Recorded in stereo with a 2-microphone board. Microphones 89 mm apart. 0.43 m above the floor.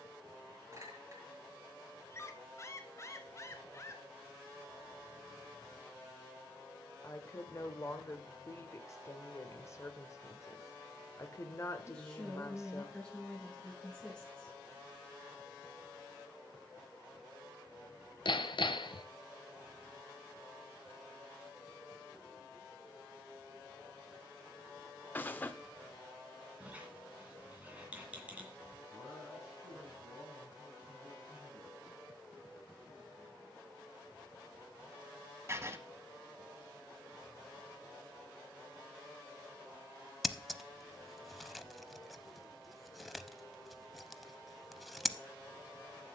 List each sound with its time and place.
0.7 s a clink: 35° right (ahead or behind), 3.5 m
2.1 s a squeak: 35° left (ahead or behind), 1.2 m
7.0 s a woman speaking: 35° left (ahead or behind), 1.3 m
11.9 s a woman speaking: 10° left (ahead or behind), 5 m
18.2 s hammering: 65° left (ahead or behind), 0.5 m
25.1 s breathing: 20° left (ahead or behind), 0.8 m
26.6 s a squeak: 15° right (ahead or behind), 2.5 m
28.9 s a man speaking: 40° left (ahead or behind), 4 m
35.5 s writing: 30° right (ahead or behind), 1.0 m
40.2 s scissors: centre (ahead or behind), 0.5 m